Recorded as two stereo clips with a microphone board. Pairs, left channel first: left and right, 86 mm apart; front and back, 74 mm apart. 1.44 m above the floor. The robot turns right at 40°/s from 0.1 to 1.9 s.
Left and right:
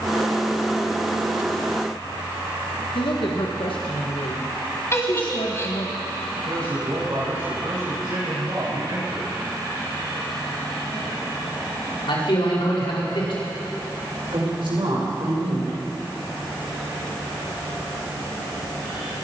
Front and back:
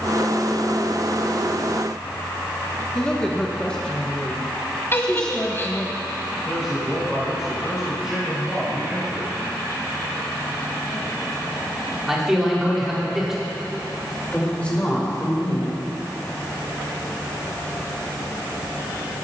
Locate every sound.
3.0 s a woman speaking: 80° left, 1.5 m
4.9 s a giggle: 45° left, 1.7 m
6.5 s a man speaking: 100° right, 6.5 m
12.1 s a man speaking: 95° left, 4.5 m
14.3 s a man speaking: 75° right, 4.5 m